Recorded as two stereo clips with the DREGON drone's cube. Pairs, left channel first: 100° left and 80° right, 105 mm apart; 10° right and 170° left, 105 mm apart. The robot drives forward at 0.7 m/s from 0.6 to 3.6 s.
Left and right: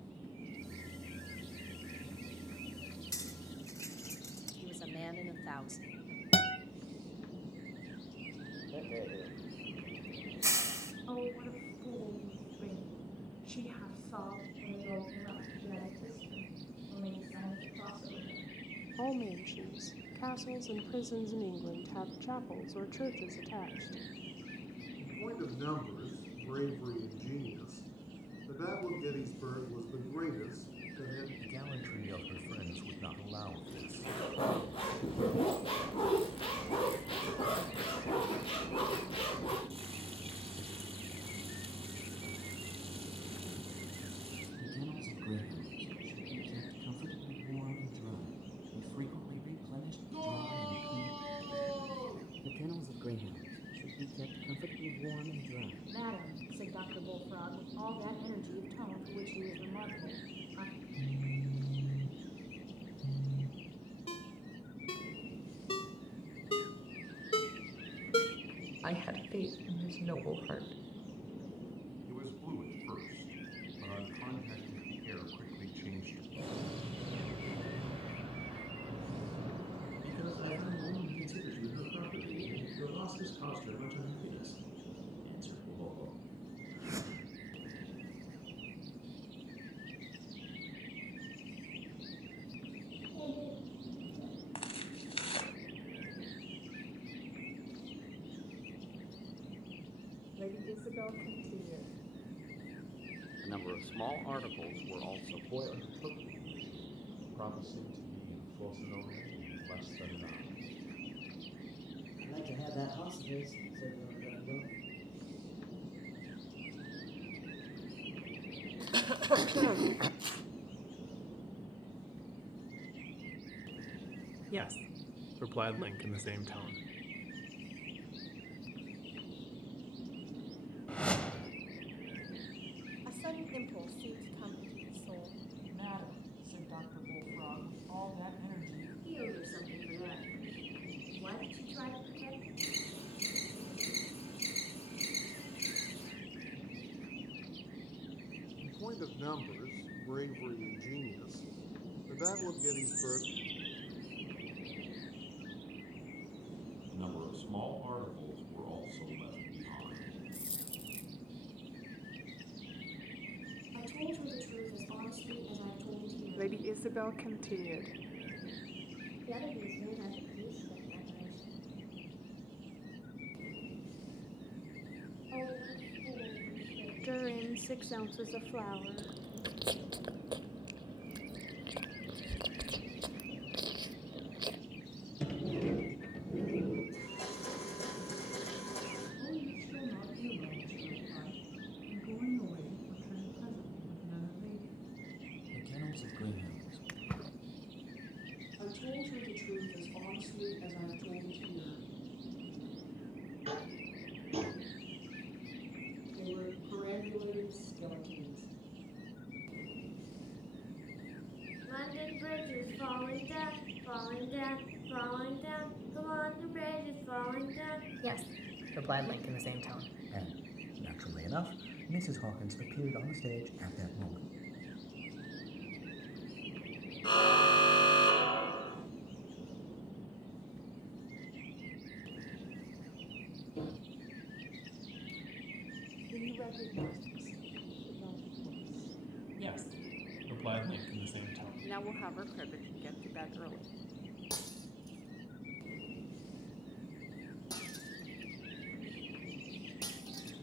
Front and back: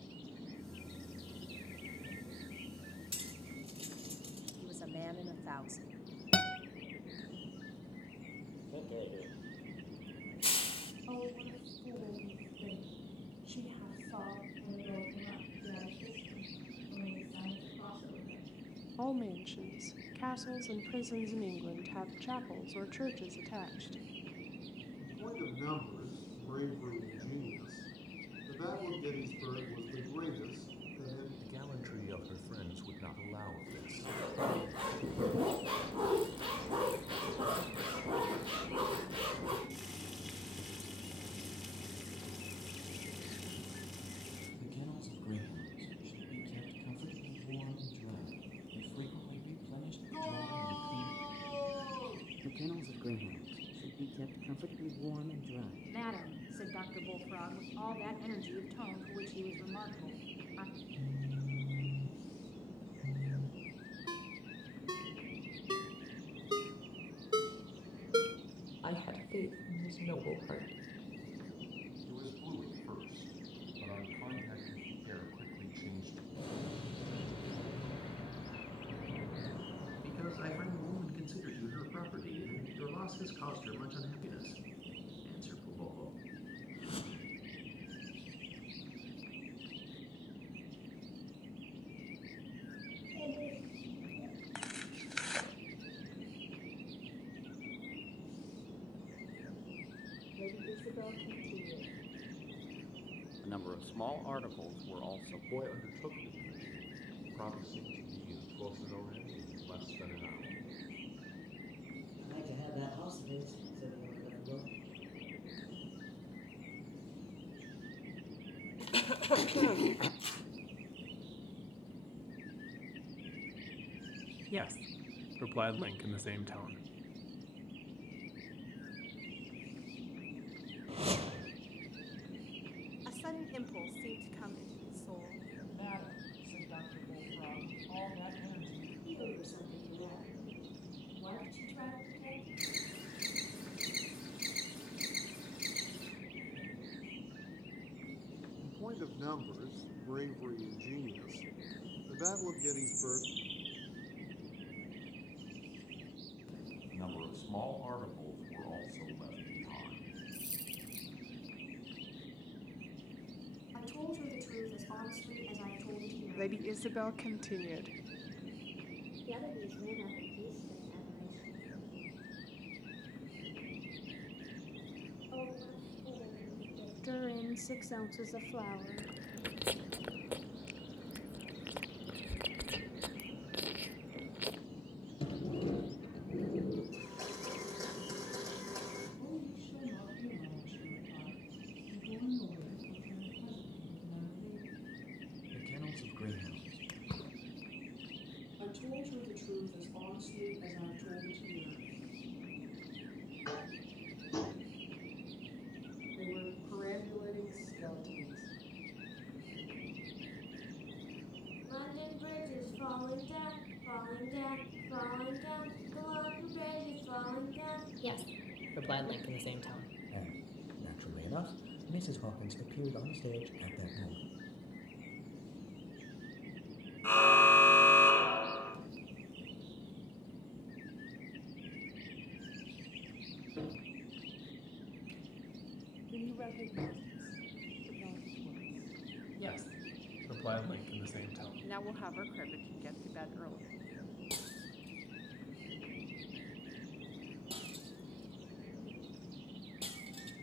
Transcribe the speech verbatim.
He is a man in a thousand. Oh, one of the schools things. She has solved and broken up genetic system when they decided to cross over. All mansions, castles, and prisons in England have chapels or churches attached. The point of numbers, bravery, and genius, the Battle of Gettysburg was the greatest that had... The gallantry of her friends would not allow of this. The kennels of greyhounds should be kept comfortably warm and dry, and frequently replenished dry and clean. The kennels of greyhounds should be kept comfortably warm and dry. Madam, said Doctor Bullfrog with all that energy of tone for which he was remarkable. I had faith in his noble heart. It was blue at first, but our contact with the air quickly changed it. Because I find the woman considers you her property, and your loss has caused her much unhappiness, answered Bobo. Lady Isabel continued. A number of small articles were also boy undertook promising to be close and over in less than an hour. I'd like to have that house of his, said Lord Grenville. Yes, replied Link in the same tone. Impulse seemed to come into his soul. Madam, said Doctor Bullfrog, with all that energy. He owed her something for that. Why did she try to protect him? In point of numbers, bravery, and genius, the Battle of Gettysburg. A number of small articles were also left behind. I told her the truth as honestly as I told you. Lady Isabel continued. The other is made out of peace and imagination. Oh, stir in six ounces of flour. London Bridge is falling down, falling down, falling down. The London Bridge is falling down. Yes, replied Link in the same tone. And, naturally enough, Missus Hawkins appeared on the stage at that moment. You recognize Yes, replied Link in the same tone. Now we'll have her cribbage and get to bed early.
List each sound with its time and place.
3.1 s cutlery clinking: 150° left, 1.3 m; by 4.5 s 160° left, 1.6 m
4.6 s a woman speaking: straight behind, 0.9 m
6.3 s a guitar: 70° left, 0.7 m
8.7 s a rattle: 20° right, 1.8 m
11.1 s a woman speaking: 175° right, 3.5 m
14.6 s a woman speaking: 15° right, 5.5 m
19.0 s a woman speaking: 80° left, 0.8 m
25.0 s a man speaking: 40° left, 5 m
31.4 s a man speaking: 140° right, 1.7 m
33.7 s a zipper: 135° left, 8 m
39.7 s boiling: 100° right, 6.5 m
44.6 s a man speaking: 35° right, 4.5 m
50.1 s a shout: 75° right, 6 m
52.4 s a man speaking: 130° right, 0.9 m
55.9 s a woman speaking: 95° right, 1.5 m
60.8 s a phone buzzing: 105° left, 1.4 m
64.1 s a ringtone: 125° left, 0.9 m
68.8 s a woman speaking: straight ahead, 2 m
72.1 s a man speaking: 145° right, 4 m
76.3 s an explosion: 50° right, 8 m
80.0 s a man speaking: 90° right, 6.5 m
86.7 s a whoosh: 20° right, 0.9 m
92.9 s a child speaking: 140° left, 6 m
94.5 s tearing paper: 75° left, 1.7 m
100.4 s a woman speaking: 15° right, 1.6 m
103.4 s a man speaking: 40° left, 0.7 m
105.5 s a man speaking: 115° right, 1.7 m
112.2 s a man speaking: 155° left, 8.5 m
118.8 s throat clearing: 35° right, 0.7 m
120.2 s crumpling: 35° right, 9 m
124.5 s a woman speaking: 130° right, 0.8 m
130.9 s a whoosh: straight behind, 1.2 m
133.1 s a woman speaking: 100° right, 1.7 m
135.7 s a woman speaking: 40° right, 3 m
139.1 s a woman speaking: 5° right, 6 m
142.6 s an alarm: 90° left, 7 m
148.6 s a man speaking: 130° left, 0.9 m
152.2 s a bird: straight behind, 0.7 m
156.9 s a man speaking: 70° right, 3.5 m
160.3 s a dropped coin: 125° left, 1.1 m
163.7 s a woman speaking: 70° right, 5 m
166.4 s a woman speaking: 110° right, 0.7 m
169.3 s a woman speaking: 135° right, 2.5 m
175.3 s a woman speaking: 35° right, 3 m
177.0 s a woman speaking: 30° left, 1.0 m
179.0 s chewing: 120° right, 0.7 m
185.2 s a sliding door: 20° left, 3.5 m
186.9 s a blender: 110° left, 9.5 m
189.2 s a woman speaking: 15° right, 4 m
195.5 s a man speaking: 70° left, 2.5 m
196.9 s a splash: 20° left, 1.0 m
198.6 s a woman speaking: 145° left, 8.5 m
203.4 s tapping: 70° right, 5.5 m
206.2 s a woman speaking: 65° right, 4.5 m
211.7 s singing: 25° left, 3 m
218.0 s a woman speaking: 20° right, 1.9 m
220.1 s a man speaking: 20° right, 2.5 m
227.0 s a car horn: 60° left, 3 m
233.6 s a cupboard door: 100° left, 7 m
236.1 s a woman speaking: 55° left, 1.2 m
239.4 s a woman speaking: 60° right, 3 m
241.6 s a woman speaking: 45° left, 0.9 m
244.3 s breaking glass: 150° left, 2 m